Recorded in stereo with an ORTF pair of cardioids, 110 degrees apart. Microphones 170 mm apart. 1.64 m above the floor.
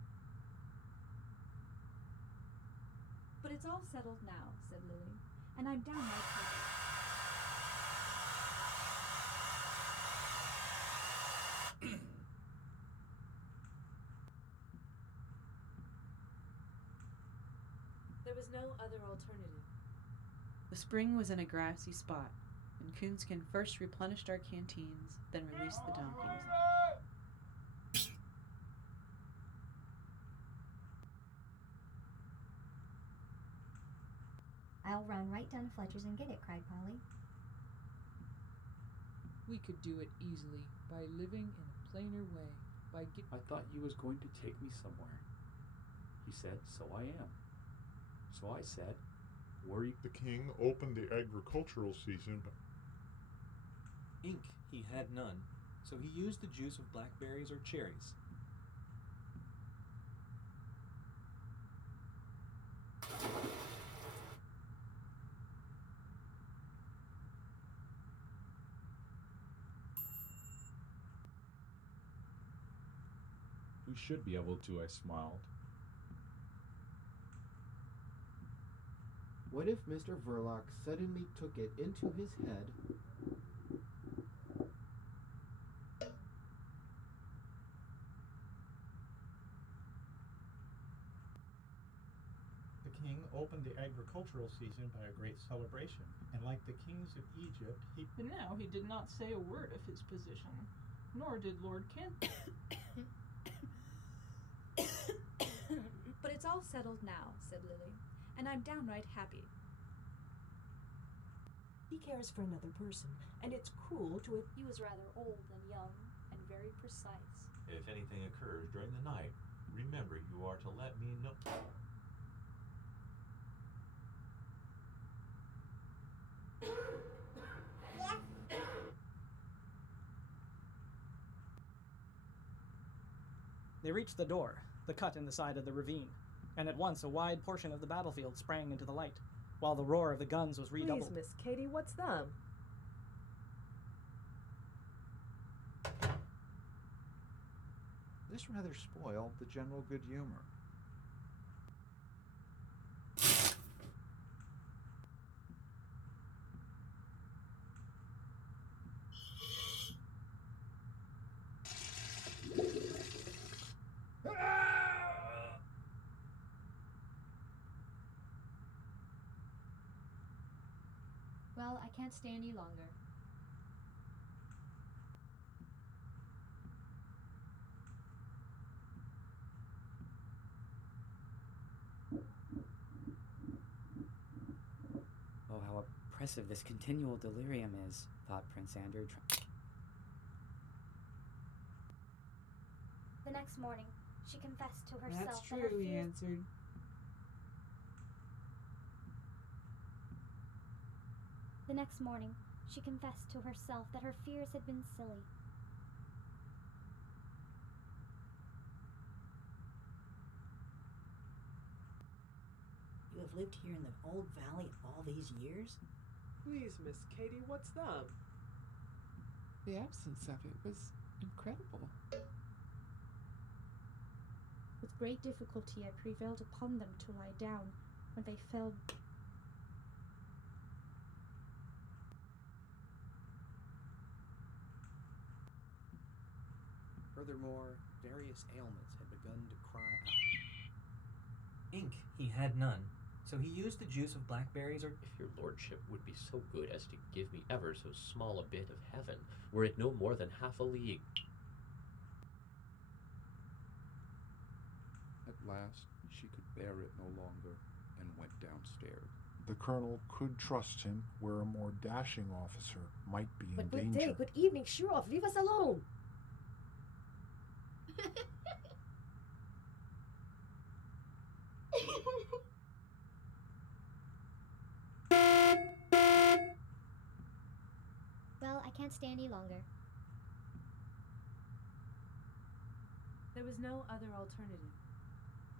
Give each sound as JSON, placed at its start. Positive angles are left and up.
{"t": 3.4, "sound": "a woman speaking", "azimuth_deg": 50, "distance_m": 1.4}
{"t": 5.9, "sound": "a hair dryer", "azimuth_deg": -10, "distance_m": 1.4}
{"t": 11.8, "sound": "throat clearing", "azimuth_deg": -60, "distance_m": 0.8}
{"t": 18.2, "sound": "a woman speaking", "azimuth_deg": 35, "distance_m": 1.3}
{"t": 20.7, "sound": "a woman speaking", "azimuth_deg": -65, "distance_m": 0.8}
{"t": 25.5, "sound": "a shout", "azimuth_deg": -25, "distance_m": 1.8}
{"t": 27.9, "sound": "a clunk", "azimuth_deg": -55, "distance_m": 1.3}
{"t": 34.8, "sound": "a woman speaking", "azimuth_deg": -20, "distance_m": 1.7}
{"t": 39.5, "sound": "a woman speaking", "azimuth_deg": -30, "distance_m": 0.6}
{"t": 43.3, "sound": "a man speaking", "azimuth_deg": 25, "distance_m": 1.0}
{"t": 50.0, "sound": "a man speaking", "azimuth_deg": 60, "distance_m": 0.7}
{"t": 51.5, "sound": "a whoosh", "azimuth_deg": 60, "distance_m": 0.6}
{"t": 54.2, "sound": "a man speaking", "azimuth_deg": 30, "distance_m": 0.8}
{"t": 63.0, "sound": "a splash", "azimuth_deg": -25, "distance_m": 1.4}
{"t": 70.0, "sound": "a chime", "azimuth_deg": -10, "distance_m": 0.6}
{"t": 73.9, "sound": "a man speaking", "azimuth_deg": -45, "distance_m": 0.7}
{"t": 79.5, "sound": "a man speaking", "azimuth_deg": -5, "distance_m": 0.8}
{"t": 82.0, "sound": "tapping", "azimuth_deg": 60, "distance_m": 0.6}
{"t": 86.0, "sound": "a cowbell", "azimuth_deg": 55, "distance_m": 0.5}
{"t": 92.8, "sound": "a man speaking", "azimuth_deg": -25, "distance_m": 1.7}
{"t": 98.2, "sound": "a woman speaking", "azimuth_deg": -25, "distance_m": 1.8}
{"t": 102.2, "sound": "a cough", "azimuth_deg": 50, "distance_m": 0.6}
{"t": 106.2, "sound": "a woman speaking", "azimuth_deg": 55, "distance_m": 0.9}
{"t": 111.9, "sound": "a woman speaking", "azimuth_deg": 40, "distance_m": 1.5}
{"t": 114.6, "sound": "a woman speaking", "azimuth_deg": -70, "distance_m": 0.9}
{"t": 117.7, "sound": "a man speaking", "azimuth_deg": -30, "distance_m": 1.6}
{"t": 121.4, "sound": "a pop", "azimuth_deg": -50, "distance_m": 0.7}
{"t": 126.6, "sound": "a cough", "azimuth_deg": -10, "distance_m": 1.1}
{"t": 127.9, "sound": "a child speaking", "azimuth_deg": -15, "distance_m": 1.3}
{"t": 133.8, "sound": "a man speaking", "azimuth_deg": 20, "distance_m": 0.5}
{"t": 140.8, "sound": "a woman speaking", "azimuth_deg": 15, "distance_m": 0.7}
{"t": 145.8, "sound": "a door slam", "azimuth_deg": -20, "distance_m": 1.6}
{"t": 148.3, "sound": "a man speaking", "azimuth_deg": 0, "distance_m": 0.7}
{"t": 153.2, "sound": "tearing paper", "azimuth_deg": -45, "distance_m": 0.9}
{"t": 159.1, "sound": "a hiss", "azimuth_deg": 40, "distance_m": 0.8}
{"t": 161.7, "sound": "a toilet flushing", "azimuth_deg": 60, "distance_m": 0.5}
{"t": 164.2, "sound": "a scream", "azimuth_deg": -30, "distance_m": 1.3}
{"t": 171.6, "sound": "a woman speaking", "azimuth_deg": -25, "distance_m": 1.8}
{"t": 182.1, "sound": "tapping", "azimuth_deg": -45, "distance_m": 1.4}
{"t": 185.5, "sound": "a man speaking", "azimuth_deg": 45, "distance_m": 0.5}
{"t": 189.3, "sound": "a camera shutter", "azimuth_deg": 10, "distance_m": 0.6}
{"t": 193.2, "sound": "a woman speaking", "azimuth_deg": -20, "distance_m": 1.7}
{"t": 195.1, "sound": "a woman speaking", "azimuth_deg": 50, "distance_m": 1.4}
{"t": 201.7, "sound": "a woman speaking", "azimuth_deg": -35, "distance_m": 0.5}
{"t": 213.1, "sound": "a man speaking", "azimuth_deg": -40, "distance_m": 1.2}
{"t": 216.4, "sound": "a woman speaking", "azimuth_deg": -55, "distance_m": 1.0}
{"t": 219.7, "sound": "a woman speaking", "azimuth_deg": -45, "distance_m": 0.7}
{"t": 222.1, "sound": "a cowbell", "azimuth_deg": -65, "distance_m": 0.7}
{"t": 224.8, "sound": "a woman speaking", "azimuth_deg": -20, "distance_m": 1.0}
{"t": 228.9, "sound": "a clap", "azimuth_deg": 20, "distance_m": 0.6}
{"t": 237.2, "sound": "a man speaking", "azimuth_deg": 35, "distance_m": 0.6}
{"t": 239.8, "sound": "a bird", "azimuth_deg": 60, "distance_m": 0.5}
{"t": 241.7, "sound": "a man speaking", "azimuth_deg": -15, "distance_m": 1.5}
{"t": 245.0, "sound": "a man speaking", "azimuth_deg": 55, "distance_m": 0.8}
{"t": 251.2, "sound": "dripping", "azimuth_deg": -10, "distance_m": 0.7}
{"t": 255.3, "sound": "a man speaking", "azimuth_deg": 50, "distance_m": 0.5}
{"t": 259.5, "sound": "a man speaking", "azimuth_deg": 10, "distance_m": 0.5}
{"t": 263.6, "sound": "a woman speaking", "azimuth_deg": 55, "distance_m": 0.7}
{"t": 267.9, "sound": "laughter", "azimuth_deg": -45, "distance_m": 0.7}
{"t": 271.7, "sound": "a giggle", "azimuth_deg": -10, "distance_m": 1.2}
{"t": 275.1, "sound": "an alarm", "azimuth_deg": 45, "distance_m": 0.7}
{"t": 278.4, "sound": "a woman speaking", "azimuth_deg": -40, "distance_m": 0.6}
{"t": 283.4, "sound": "a woman speaking", "azimuth_deg": 10, "distance_m": 1.0}